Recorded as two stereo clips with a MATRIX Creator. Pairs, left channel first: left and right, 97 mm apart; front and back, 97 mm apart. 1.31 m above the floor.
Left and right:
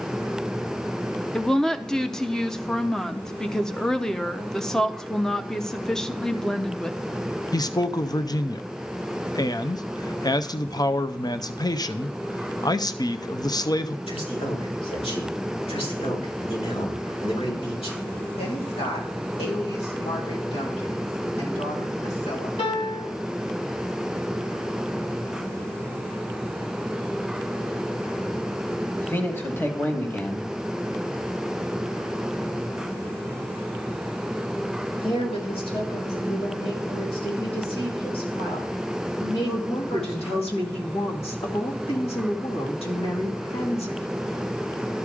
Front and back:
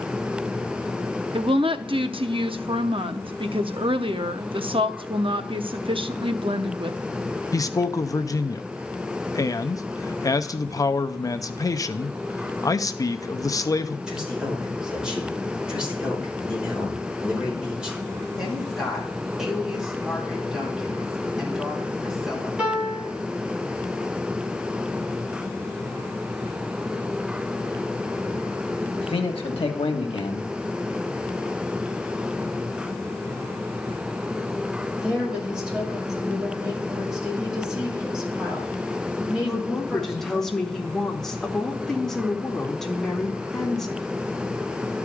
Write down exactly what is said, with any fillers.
It will not do to use for a month, because earlier the salts will not be sufficiently blended with it. He spoke of Virginia, and, as to the power of emancipation, I speak of the slave... Just the boat, said she. Just the boat, you know, in the great beach. Then you've got Eloise Margaret Jones and Dorothy Priscilla. Phoenix will take when we can. There with his tokens and the red paper Stevie deceived his pile. Lord Warburton tells me he wants, of all things in the world, to marry Pansy.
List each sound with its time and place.
1.3 s a woman speaking: 175° left, 0.7 m
7.5 s a man speaking: 50° left, 0.6 m
14.1 s a man speaking: 100° left, 5 m
18.4 s a woman speaking: 95° left, 3 m
22.6 s a piano: 100° left, 3.5 m
29.0 s a man speaking: 20° left, 1.6 m
34.9 s a woman speaking: 100° left, 5.5 m
39.4 s a woman speaking: 85° left, 2.5 m